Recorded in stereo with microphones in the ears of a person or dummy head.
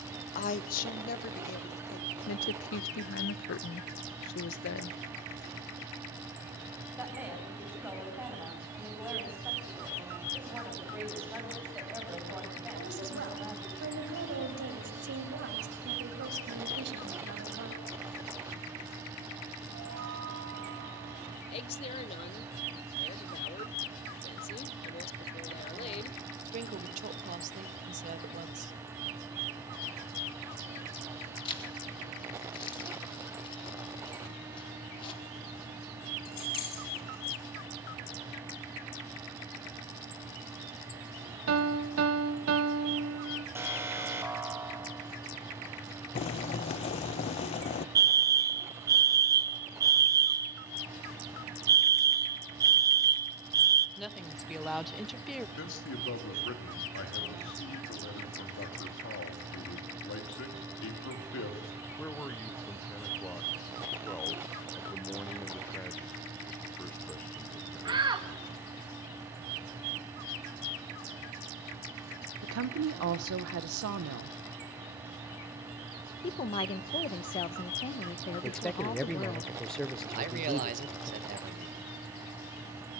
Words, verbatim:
I she'll never be able to think And took peeks behind the curtain. She was there. That man with the two dollar Panama and the glaring spectacle is one of the greatest nuggets that ever adorned the This is fantasy my realm. body. For the good old days, seeing lies like a ghost comes visioning down the line. Eggs there are none. They are devoured. Fancy, almost before they are laid. Sprinkle with chopped parsley and serve at once. Nothing is to be allowed to interfere. Since the above was written, I have received a letter from Doctor Charles dated Leipzig, April fifth. Where were you from ten o'clock to twelve of the morning of the tragedy? Was the first question put to her. The company also had a sawmill. People might employ themselves in a family affair. They expected at every moment that their services would be needed. I realize it, said Everly.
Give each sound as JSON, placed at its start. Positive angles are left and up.
{"t": 0.3, "sound": "a woman speaking", "side_deg": 45, "distance_m": 0.6}
{"t": 2.3, "sound": "a woman speaking", "side_deg": 85, "distance_m": 0.7}
{"t": 7.0, "sound": "a woman speaking", "side_deg": -5, "distance_m": 6.5}
{"t": 12.8, "sound": "a woman speaking", "side_deg": -70, "distance_m": 7.5}
{"t": 19.7, "sound": "a chime", "side_deg": -65, "distance_m": 1.6}
{"t": 21.5, "sound": "a woman speaking", "side_deg": 35, "distance_m": 0.8}
{"t": 26.4, "sound": "a woman speaking", "side_deg": -45, "distance_m": 1.4}
{"t": 31.4, "sound": "a zipper", "side_deg": 30, "distance_m": 3.5}
{"t": 36.2, "sound": "keys jangling", "side_deg": 80, "distance_m": 9.0}
{"t": 41.5, "sound": "a piano", "side_deg": -85, "distance_m": 1.5}
{"t": 43.5, "sound": "an alarm", "side_deg": -10, "distance_m": 1.3}
{"t": 46.1, "sound": "boiling", "side_deg": 45, "distance_m": 0.5}
{"t": 48.0, "sound": "a fire alarm", "side_deg": -20, "distance_m": 1.0}
{"t": 54.0, "sound": "a woman speaking", "side_deg": 0, "distance_m": 0.9}
{"t": 55.6, "sound": "a man speaking", "side_deg": 85, "distance_m": 2.5}
{"t": 62.0, "sound": "a man speaking", "side_deg": 10, "distance_m": 0.5}
{"t": 67.8, "sound": "a shout", "side_deg": -15, "distance_m": 2.5}
{"t": 72.4, "sound": "a woman speaking", "side_deg": -85, "distance_m": 0.7}
{"t": 76.2, "sound": "a woman speaking", "side_deg": 35, "distance_m": 0.8}
{"t": 78.4, "sound": "a man speaking", "side_deg": 5, "distance_m": 0.6}
{"t": 80.1, "sound": "a man speaking", "side_deg": -50, "distance_m": 1.5}